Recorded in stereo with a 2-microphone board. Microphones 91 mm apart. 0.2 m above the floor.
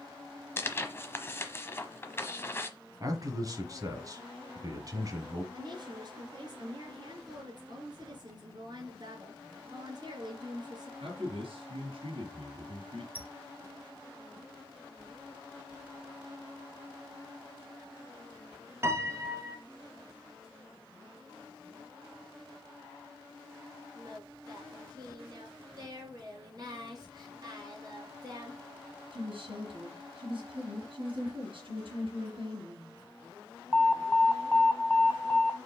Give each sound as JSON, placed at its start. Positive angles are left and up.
{"t": 0.6, "sound": "tearing paper", "side_deg": 25, "distance_m": 1.0}
{"t": 3.0, "sound": "a man speaking", "side_deg": -40, "distance_m": 1.9}
{"t": 5.5, "sound": "a woman speaking", "side_deg": -50, "distance_m": 2.5}
{"t": 11.0, "sound": "a man speaking", "side_deg": -70, "distance_m": 3.5}
{"t": 13.2, "sound": "a squeak", "side_deg": 20, "distance_m": 0.7}
{"t": 18.8, "sound": "a piano", "side_deg": -25, "distance_m": 1.0}
{"t": 23.9, "sound": "singing", "side_deg": -45, "distance_m": 3.0}
{"t": 29.1, "sound": "a woman speaking", "side_deg": -65, "distance_m": 3.5}
{"t": 33.7, "sound": "an alarm", "side_deg": 20, "distance_m": 0.8}